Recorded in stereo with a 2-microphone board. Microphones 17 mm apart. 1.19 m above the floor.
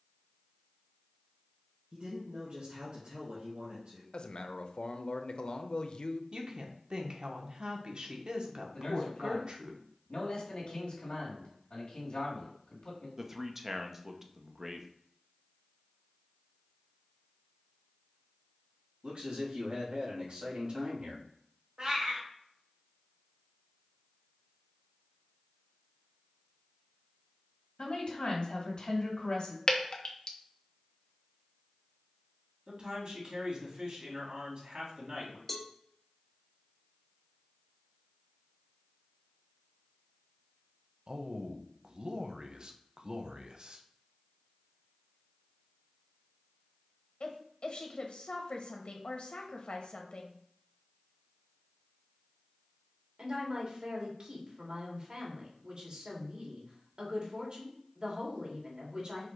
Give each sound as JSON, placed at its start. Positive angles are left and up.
{"t": 1.9, "sound": "a man speaking", "side_deg": -70, "distance_m": 1.5}
{"t": 4.1, "sound": "a man speaking", "side_deg": 55, "distance_m": 0.6}
{"t": 6.3, "sound": "a woman speaking", "side_deg": -55, "distance_m": 1.0}
{"t": 8.7, "sound": "a man speaking", "side_deg": 60, "distance_m": 2.0}
{"t": 13.2, "sound": "a man speaking", "side_deg": -15, "distance_m": 0.7}
{"t": 19.0, "sound": "a man speaking", "side_deg": -75, "distance_m": 2.5}
{"t": 21.8, "sound": "a cat meowing", "side_deg": -45, "distance_m": 1.6}
{"t": 27.8, "sound": "a woman speaking", "side_deg": 60, "distance_m": 2.0}
{"t": 29.7, "sound": "dripping", "side_deg": 50, "distance_m": 0.7}
{"t": 32.7, "sound": "a man speaking", "side_deg": -50, "distance_m": 2.0}
{"t": 35.5, "sound": "a cowbell", "side_deg": 15, "distance_m": 0.6}
{"t": 41.1, "sound": "a man speaking", "side_deg": -50, "distance_m": 0.7}
{"t": 47.2, "sound": "a woman speaking", "side_deg": 70, "distance_m": 1.1}
{"t": 53.2, "sound": "a woman speaking", "side_deg": -55, "distance_m": 1.9}